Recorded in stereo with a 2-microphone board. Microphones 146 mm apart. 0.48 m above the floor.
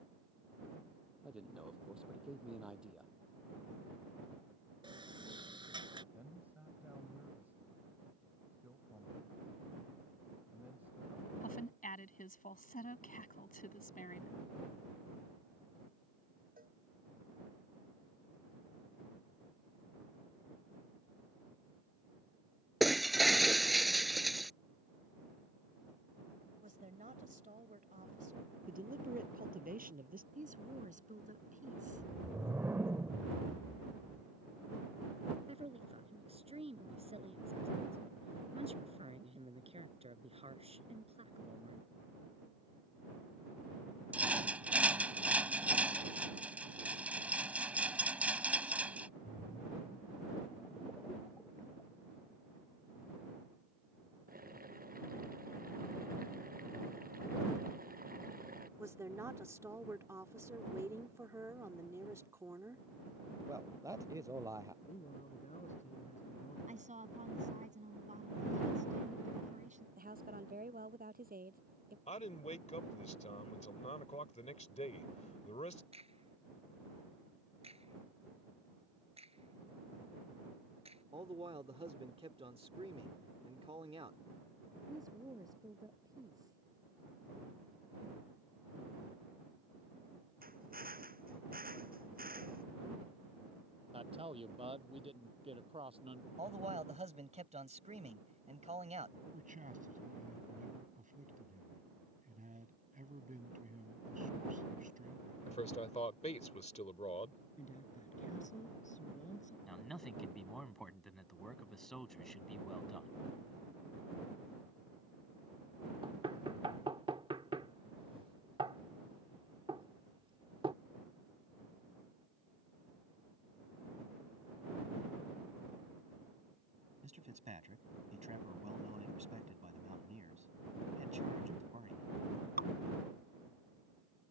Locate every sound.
1.2 s a man speaking: 5° right (ahead or behind)
4.8 s a sliding door: 30° right (ahead or behind)
6.1 s a man speaking: 10° right (ahead or behind)
11.4 s a woman speaking: 70° left (ahead or behind)
16.6 s a cowbell: 75° right (ahead or behind)
22.8 s breaking glass: centre (ahead or behind)
26.6 s a woman speaking: 65° right (ahead or behind)
28.7 s a man speaking: 75° right (ahead or behind)
30.3 s a woman speaking: 60° right (ahead or behind)
31.9 s a whoosh: 15° right (ahead or behind)
35.5 s a woman speaking: 45° right (ahead or behind)
44.1 s a rattle: 10° right (ahead or behind)
49.2 s a splash: 20° left (ahead or behind)
54.3 s boiling: 85° right
58.8 s a woman speaking: 20° right (ahead or behind)
63.5 s a man speaking: 20° right (ahead or behind)
64.8 s a man speaking: 55° left (ahead or behind)
66.7 s a woman speaking: 55° right (ahead or behind)
70.0 s a woman speaking: 85° right
72.1 s a man speaking: 50° left (ahead or behind)
75.9 s a crack: 45° right (ahead or behind)
81.1 s a man speaking: 40° right (ahead or behind)
84.9 s a woman speaking: 25° right (ahead or behind)
90.4 s a drill: 90° right
93.9 s a man speaking: 40° right (ahead or behind)
96.4 s a man speaking: 50° right (ahead or behind)
99.3 s a man speaking: 65° right (ahead or behind)
105.5 s a man speaking: 45° left (ahead or behind)
107.6 s a woman speaking: 55° left (ahead or behind)
109.7 s a man speaking: 5° left (ahead or behind)
116.0 s knocking: 35° right (ahead or behind)
127.0 s a man speaking: 55° right (ahead or behind)
132.6 s dripping: 75° left (ahead or behind)